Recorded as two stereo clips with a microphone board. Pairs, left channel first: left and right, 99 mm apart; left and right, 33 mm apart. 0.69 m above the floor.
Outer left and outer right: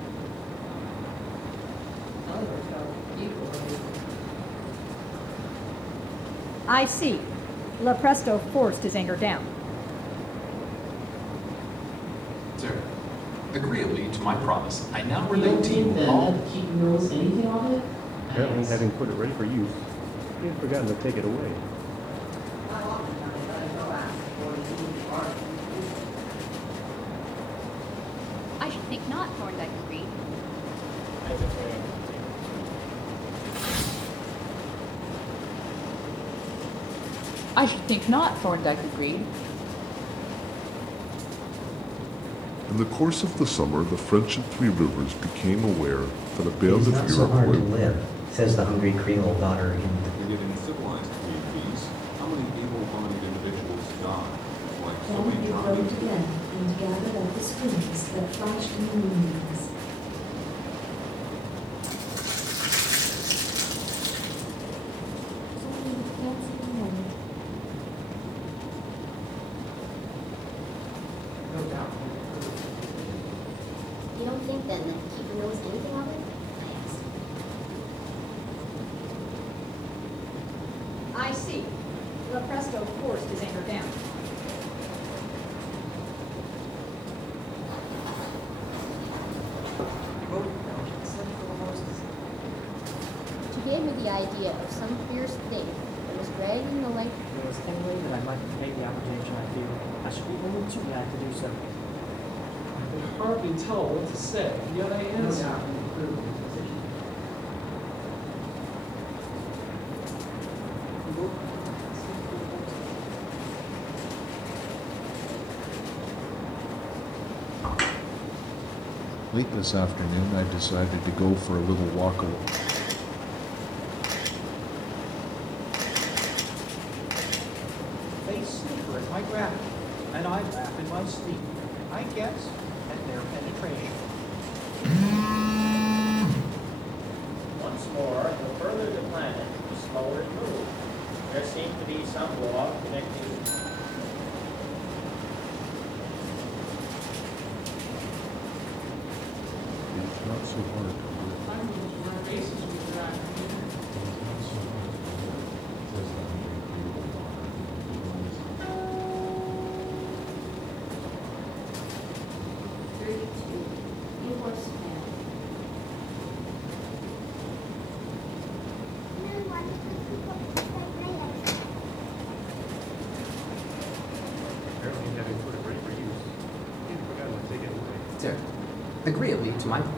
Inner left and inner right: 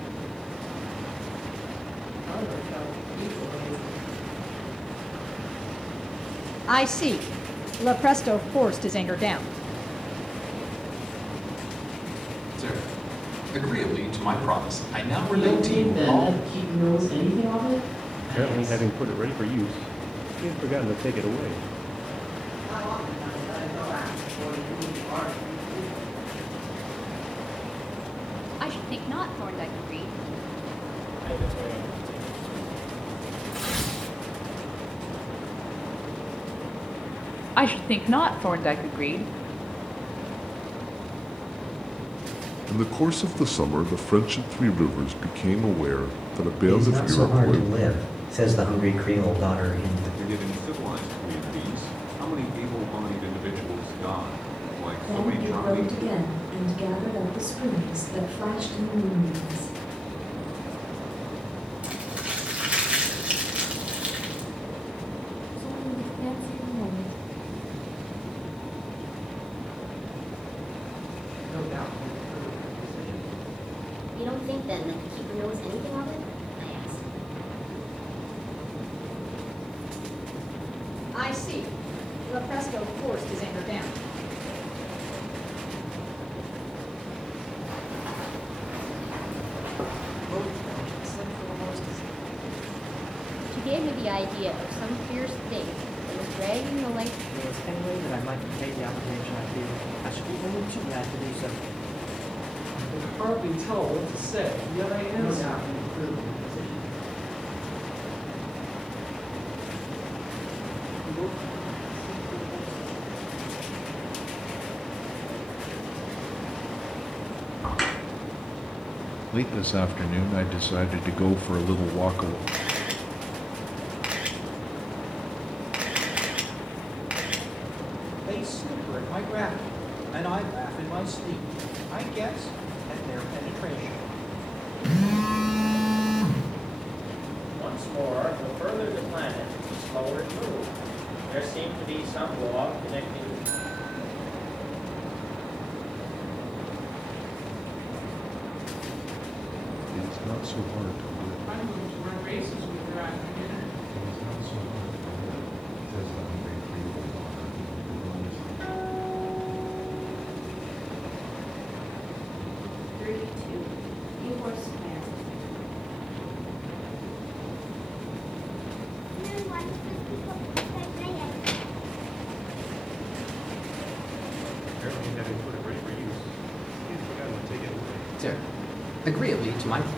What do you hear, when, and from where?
2.3 s a woman speaking: 80° right, 6.5 m
6.7 s a woman speaking: 20° left (ahead or behind), 0.7 m
12.6 s a man speaking: centre (ahead or behind), 3.5 m
15.3 s a woman speaking: 35° right (ahead or behind), 6.5 m
18.4 s a man speaking: 30° right (ahead or behind), 0.6 m
22.7 s a man speaking: 70° right (ahead or behind), 6.5 m
28.6 s a woman speaking: 5° left (ahead or behind), 1.3 m
31.2 s tearing paper: 10° left (ahead or behind), 3.5 m
37.6 s a woman speaking: 50° left (ahead or behind), 0.7 m
42.7 s a man speaking: 5° right (ahead or behind), 0.5 m
46.7 s a man speaking: 10° right (ahead or behind), 3 m
50.2 s a man speaking: 65° right (ahead or behind), 2.0 m
55.1 s a woman speaking: 30° right (ahead or behind), 8 m
61.8 s crumpling: 45° right (ahead or behind), 2.5 m
65.5 s a woman speaking: 60° left (ahead or behind), 2 m
71.5 s a man speaking: 30° right (ahead or behind), 6.5 m
74.2 s a woman speaking: 40° right (ahead or behind), 3 m
81.1 s a woman speaking: 10° left (ahead or behind), 3 m
87.6 s running footsteps: 50° right (ahead or behind), 3.5 m; by 90.1 s 80° right, 4 m
90.2 s a man speaking: 10° right (ahead or behind), 3 m
93.5 s a woman speaking: 40° right (ahead or behind), 1.1 m
97.3 s a man speaking: 60° left (ahead or behind), 1.4 m
102.7 s a man speaking: 45° right (ahead or behind), 7.5 m
105.2 s a man speaking: 25° right (ahead or behind), 6.5 m
111.0 s a man speaking: 60° left (ahead or behind), 4 m
117.6 s a crack: centre (ahead or behind), 3 m
119.3 s a man speaking: 50° left (ahead or behind), 0.6 m
122.5 s a camera shutter: 45° right (ahead or behind), 1.4 m
128.3 s a man speaking: 5° left (ahead or behind), 3.5 m
134.8 s a phone buzzing: 10° right (ahead or behind), 1.6 m
137.6 s a man speaking: 30° right (ahead or behind), 4.5 m
143.4 s a buzzer: 65° right (ahead or behind), 2 m
149.9 s a man speaking: 25° right (ahead or behind), 0.8 m
151.5 s a woman speaking: 75° right (ahead or behind), 6 m
153.9 s a man speaking: 65° right (ahead or behind), 3.5 m
158.6 s a guitar: 30° right (ahead or behind), 7.5 m
163.0 s a woman speaking: 35° right (ahead or behind), 8 m
169.1 s a child speaking: 35° left (ahead or behind), 0.6 m
174.8 s a man speaking: 20° right (ahead or behind), 2.0 m
178.2 s a man speaking: 30° left (ahead or behind), 1.5 m